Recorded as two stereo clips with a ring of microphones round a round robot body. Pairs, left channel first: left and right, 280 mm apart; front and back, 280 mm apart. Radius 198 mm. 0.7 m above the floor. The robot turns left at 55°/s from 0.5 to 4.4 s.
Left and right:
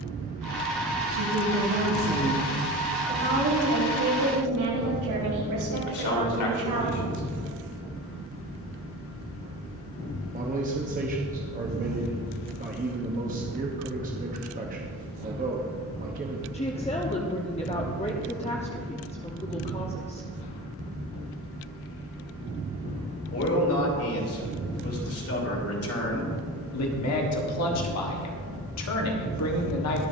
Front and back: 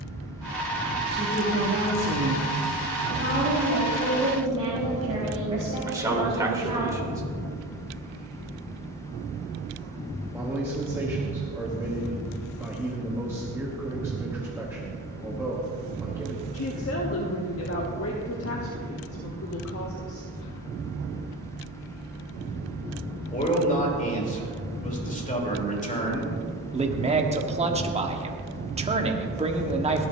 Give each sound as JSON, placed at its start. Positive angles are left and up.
{"t": 1.1, "sound": "a woman speaking", "azimuth_deg": -100, "distance_m": 1.2}
{"t": 3.1, "sound": "a woman speaking", "azimuth_deg": -35, "distance_m": 4.5}
{"t": 5.9, "sound": "a man speaking", "azimuth_deg": 100, "distance_m": 3.0}
{"t": 10.3, "sound": "a man speaking", "azimuth_deg": -105, "distance_m": 0.9}
{"t": 16.5, "sound": "a woman speaking", "azimuth_deg": 25, "distance_m": 1.2}
{"t": 23.3, "sound": "a man speaking", "azimuth_deg": 60, "distance_m": 3.0}
{"t": 26.7, "sound": "a man speaking", "azimuth_deg": 115, "distance_m": 1.5}